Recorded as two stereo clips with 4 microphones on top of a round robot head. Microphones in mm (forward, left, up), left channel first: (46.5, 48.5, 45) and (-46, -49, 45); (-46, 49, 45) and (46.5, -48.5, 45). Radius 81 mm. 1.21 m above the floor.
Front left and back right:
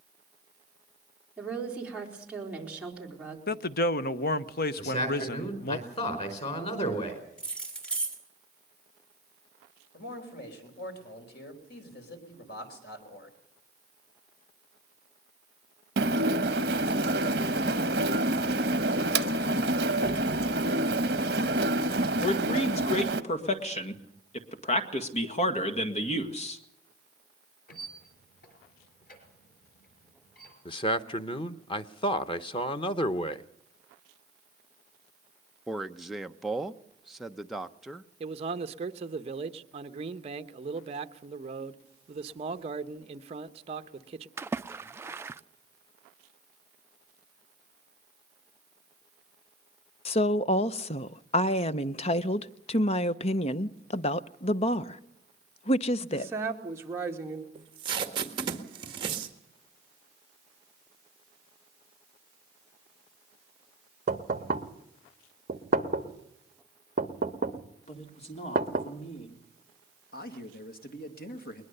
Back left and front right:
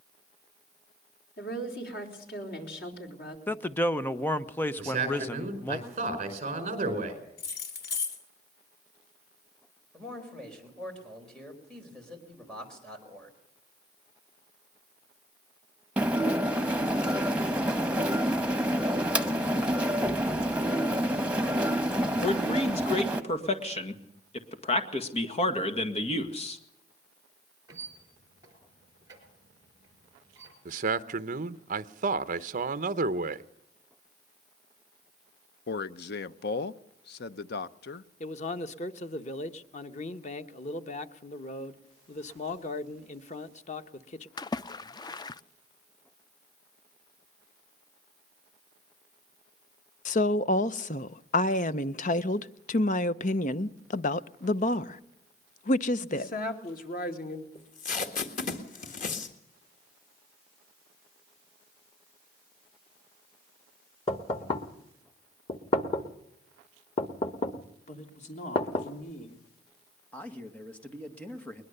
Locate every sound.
1.4 s a woman speaking: 145° left, 4.5 m
3.5 s a man speaking: 55° left, 0.8 m
4.8 s a man speaking: straight ahead, 5 m
7.4 s keys jangling: 130° left, 2.5 m
9.9 s a man speaking: 50° left, 4.5 m
16.0 s dishes clattering: 130° right, 0.7 m
22.2 s a man speaking: 90° left, 1.9 m
27.7 s a squeak: 20° left, 4.5 m
30.6 s a man speaking: 10° right, 0.8 m
35.7 s a man speaking: 135° left, 0.7 m
38.2 s a man speaking: 175° left, 1.0 m
44.4 s a splash: 165° left, 0.5 m
50.0 s a woman speaking: 95° left, 0.6 m
56.1 s a woman speaking: 155° left, 2.5 m
57.5 s tape being pulled: 170° left, 1.8 m
64.1 s knocking: 175° right, 1.1 m
67.9 s a man speaking: 95° left, 3 m
70.1 s a man speaking: 55° left, 1.9 m